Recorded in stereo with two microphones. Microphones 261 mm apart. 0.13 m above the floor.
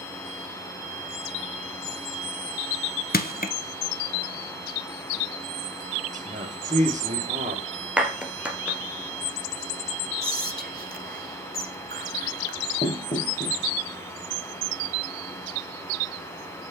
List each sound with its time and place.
3.1 s crushing: 35° left (ahead or behind), 0.8 m
6.1 s a man speaking: 30° right (ahead or behind), 3.5 m
8.0 s a clap: 5° right (ahead or behind), 1.9 m
10.2 s whispering: 35° right (ahead or behind), 1.2 m
12.8 s knocking: 30° left (ahead or behind), 3 m